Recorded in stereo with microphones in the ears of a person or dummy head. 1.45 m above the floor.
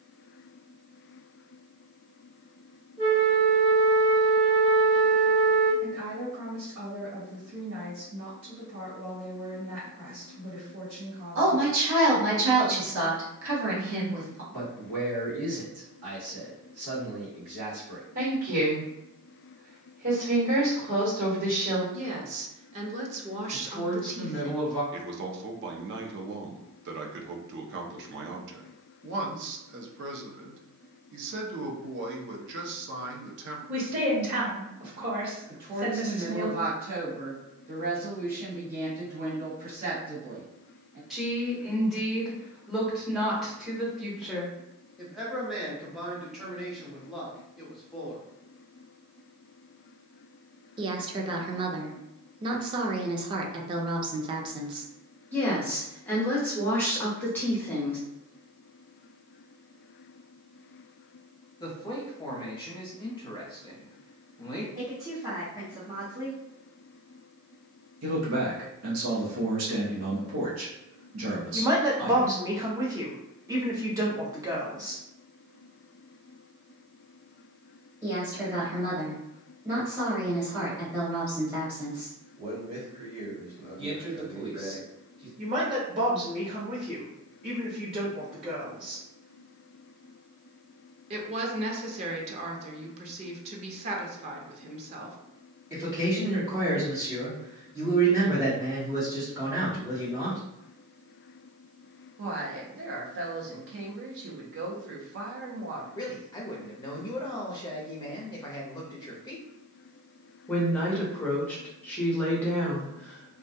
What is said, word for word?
And either promised other of the three knights not to depart while they were in that quest, but if fortune caused "Oh, my it. child, my child," she sobbed, covering him with But where is it? I said, suddenly exasperated. Thank you. His fingers closed over the shield. Yes, and let's wash Escorting all the teeth. The middle of it was also by night alone that I could hope to accomplish my object. Once, as president, he said to a boy who had just signed the temp- We stay in town, of course, Towards said the middle Neal. of October, the resolution began to dwindle perceptibly. She, indeed, looked not to the future. If ever a man combined determination with luck, it was Fuller. He asked her about her mother, not sorry in his heart at Bill Robson's absence. Yes, and let's wash up the tea things. The flake formation is interesting. Wait. Take it two five, Prince of Maudsley. He looked back and saw the four standing on the porch. Jarvis. You might let Bums and me come with you, even if you don't want the girls. He asked her about her mother, not sorry in his heart at Bill Robson's absence. One myth per year is not he entered the police. You might let Bobs and me come with you, even if you don't want the girls. It was necessary to Arthur, you perceive, to be satisfied with himself. If occasion requires, monsieur, you will remember that man who has just gone out, will you not? Why, there are fellows in Cambridge who would go through fire and water. Really, I wouldn't have known you at all, Shaggy Man, if I hadn't looked at your feet. When night approached, she lay down,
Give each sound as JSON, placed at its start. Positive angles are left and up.
{"t": 3.0, "sound": "a flute", "side_deg": -70, "distance_m": 1.6}
{"t": 5.8, "sound": "a woman speaking", "side_deg": -70, "distance_m": 1.5}
{"t": 11.3, "sound": "a woman speaking", "side_deg": -70, "distance_m": 1.3}
{"t": 14.5, "sound": "a man speaking", "side_deg": -65, "distance_m": 1.5}
{"t": 18.1, "sound": "a woman speaking", "side_deg": -75, "distance_m": 1.3}
{"t": 21.9, "sound": "a woman speaking", "side_deg": -35, "distance_m": 0.8}
{"t": 23.5, "sound": "a woman speaking", "side_deg": 0, "distance_m": 1.2}
{"t": 24.9, "sound": "a man speaking", "side_deg": -55, "distance_m": 0.6}
{"t": 29.0, "sound": "a man speaking", "side_deg": -60, "distance_m": 0.7}
{"t": 33.7, "sound": "a woman speaking", "side_deg": -40, "distance_m": 1.0}
{"t": 35.5, "sound": "a woman speaking", "side_deg": -50, "distance_m": 1.2}
{"t": 41.1, "sound": "a woman speaking", "side_deg": -5, "distance_m": 0.9}
{"t": 45.0, "sound": "a man speaking", "side_deg": -5, "distance_m": 0.8}
{"t": 50.8, "sound": "a woman speaking", "side_deg": -25, "distance_m": 0.6}
{"t": 55.3, "sound": "a woman speaking", "side_deg": 5, "distance_m": 0.8}
{"t": 61.6, "sound": "a man speaking", "side_deg": 15, "distance_m": 0.7}
{"t": 64.7, "sound": "a woman speaking", "side_deg": -25, "distance_m": 0.8}
{"t": 68.0, "sound": "a man speaking", "side_deg": -85, "distance_m": 0.9}
{"t": 71.5, "sound": "a woman speaking", "side_deg": -20, "distance_m": 0.6}
{"t": 78.0, "sound": "a woman speaking", "side_deg": -15, "distance_m": 1.1}
{"t": 82.4, "sound": "a man speaking", "side_deg": -35, "distance_m": 1.0}
{"t": 83.8, "sound": "a man speaking", "side_deg": -35, "distance_m": 1.1}
{"t": 85.4, "sound": "a woman speaking", "side_deg": -30, "distance_m": 0.8}
{"t": 91.1, "sound": "a woman speaking", "side_deg": -30, "distance_m": 0.7}
{"t": 95.7, "sound": "a man speaking", "side_deg": -20, "distance_m": 0.9}
{"t": 102.2, "sound": "a woman speaking", "side_deg": -60, "distance_m": 0.8}
{"t": 106.0, "sound": "a man speaking", "side_deg": 15, "distance_m": 0.7}
{"t": 110.5, "sound": "a woman speaking", "side_deg": 0, "distance_m": 0.8}